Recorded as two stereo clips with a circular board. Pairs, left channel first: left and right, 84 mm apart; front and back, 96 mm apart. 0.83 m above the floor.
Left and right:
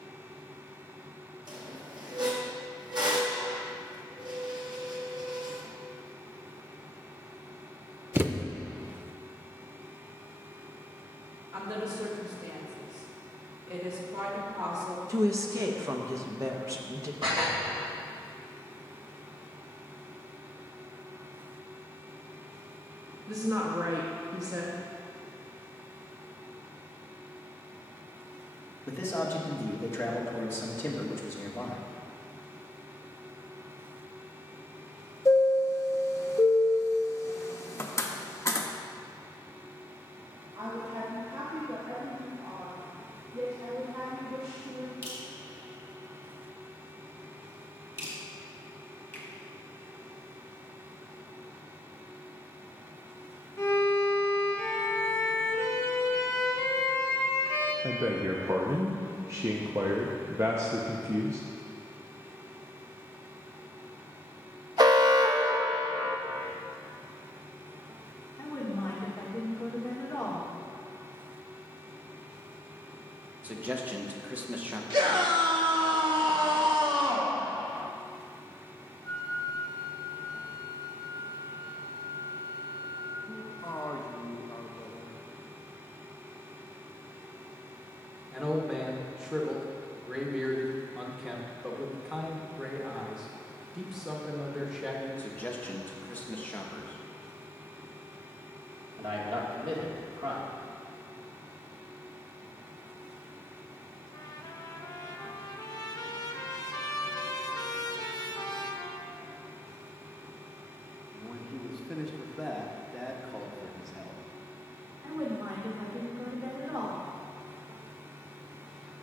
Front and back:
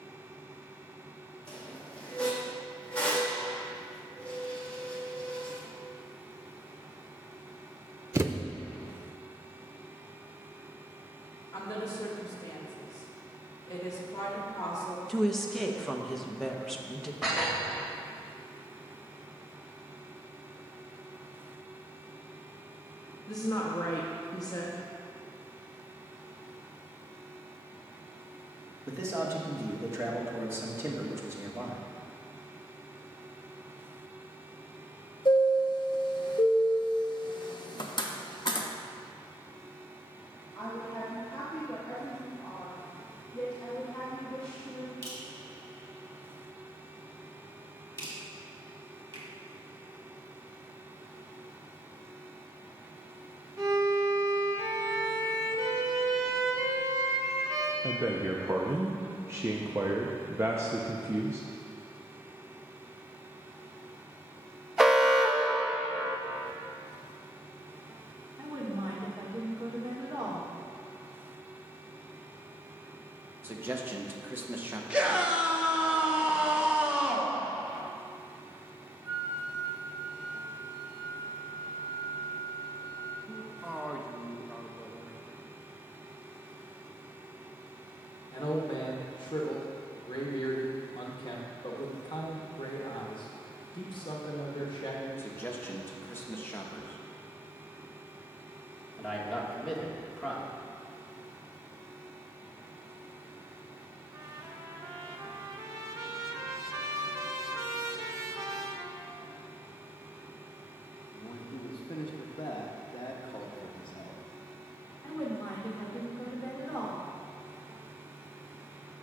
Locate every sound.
1.5 s a squeak: 75° right, 2.0 m
8.2 s a thud: 135° right, 0.5 m
11.5 s a woman speaking: 50° right, 1.7 m
15.1 s a woman speaking: 85° right, 0.8 m
17.2 s dishes clattering: 95° right, 2 m
23.3 s a woman speaking: 50° right, 0.8 m
28.9 s a man speaking: 135° left, 1.2 m
35.2 s a chime: 35° left, 0.6 m
40.5 s a woman speaking: 75° right, 1.8 m
45.0 s dripping: 55° right, 2.5 m
49.1 s a finger snap: 155° left, 1.3 m
53.6 s a violin: 140° left, 0.9 m
57.8 s a man speaking: 130° right, 0.6 m
64.8 s an alarm: 95° right, 0.5 m
68.4 s a woman speaking: 145° left, 1.8 m
73.4 s a man speaking: 140° right, 0.7 m
74.9 s a scream: 105° right, 1.2 m
79.0 s a flute: 135° left, 1.1 m
83.3 s a man speaking: 100° left, 0.8 m
88.3 s a man speaking: 10° right, 0.9 m
95.2 s a man speaking: 45° left, 0.9 m
99.0 s a man speaking: 85° right, 1.6 m
104.1 s a trumpet: 125° left, 0.7 m
111.1 s a man speaking: straight ahead, 0.7 m
115.0 s a woman speaking: 60° right, 2.5 m